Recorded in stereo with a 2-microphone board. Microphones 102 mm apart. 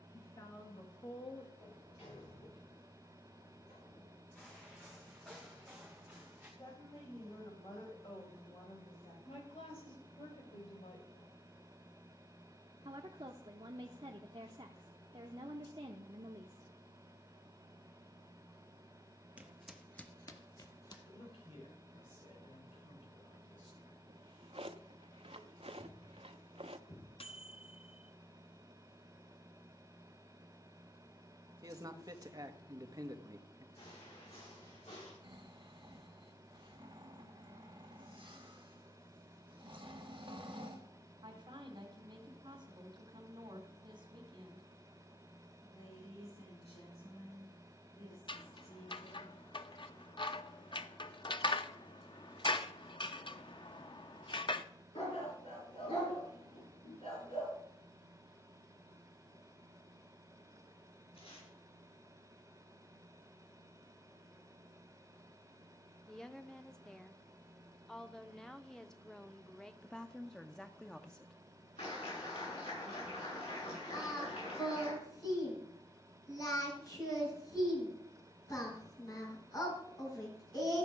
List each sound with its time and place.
0.1 s a woman speaking: 50° left (ahead or behind), 1.5 m
1.6 s a sliding door: 80° left, 6 m
4.3 s footsteps: 5° left (ahead or behind), 2.5 m; by 6.5 s 10° right (ahead or behind), 3.5 m
6.6 s a woman speaking: 60° left (ahead or behind), 4.5 m
9.2 s a woman speaking: 70° left (ahead or behind), 4 m
12.8 s a woman speaking: 45° right (ahead or behind), 0.7 m
19.4 s footsteps: 15° right (ahead or behind), 1.3 m; by 20.9 s 40° left (ahead or behind), 1.6 m
21.1 s a man speaking: 85° left, 5 m
24.1 s a drawer: 65° right (ahead or behind), 0.5 m
25.8 s a thud: 80° left, 3.5 m
27.2 s a microwave: 65° left (ahead or behind), 0.7 m
31.6 s a man speaking: 35° right (ahead or behind), 0.9 m
33.8 s footsteps: 70° left (ahead or behind), 3 m; by 35.1 s 75° left (ahead or behind), 3.5 m
35.2 s snoring: 55° right (ahead or behind), 1.5 m
41.2 s a woman speaking: 45° right (ahead or behind), 2 m
45.6 s a woman speaking: 80° left, 7.5 m
48.3 s scissors: 50° left (ahead or behind), 0.5 m
55.0 s a dog barking: 70° left (ahead or behind), 4 m
61.2 s tape being pulled: 75° left (ahead or behind), 5.5 m
66.1 s a woman speaking: 5° left (ahead or behind), 0.6 m
69.8 s a woman speaking: 5° left (ahead or behind), 0.5 m
71.8 s a clap: 80° left, 7.5 m
73.9 s singing: 35° left (ahead or behind), 3.5 m